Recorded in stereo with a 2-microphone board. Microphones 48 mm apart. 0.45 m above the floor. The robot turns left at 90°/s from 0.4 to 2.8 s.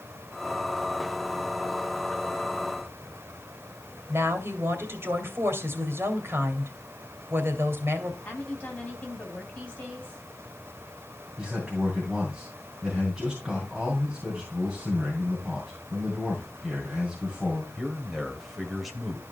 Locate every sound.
4.1 s a woman speaking: 55° right (ahead or behind), 2.5 m
8.2 s a woman speaking: 30° left (ahead or behind), 3.5 m
11.4 s a man speaking: 5° right (ahead or behind), 3.5 m
17.8 s a man speaking: centre (ahead or behind), 2.5 m